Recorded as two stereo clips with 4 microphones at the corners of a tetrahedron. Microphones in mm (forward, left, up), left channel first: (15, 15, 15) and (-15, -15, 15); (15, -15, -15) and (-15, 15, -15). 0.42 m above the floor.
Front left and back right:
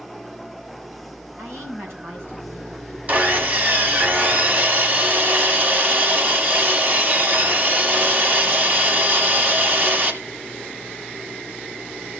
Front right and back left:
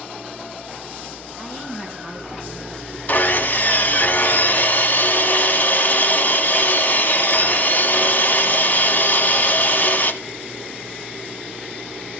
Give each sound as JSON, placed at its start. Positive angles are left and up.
{"t": 1.4, "sound": "a woman speaking", "azimuth_deg": -140, "distance_m": 4.0}
{"t": 3.1, "sound": "sawing", "azimuth_deg": -90, "distance_m": 1.2}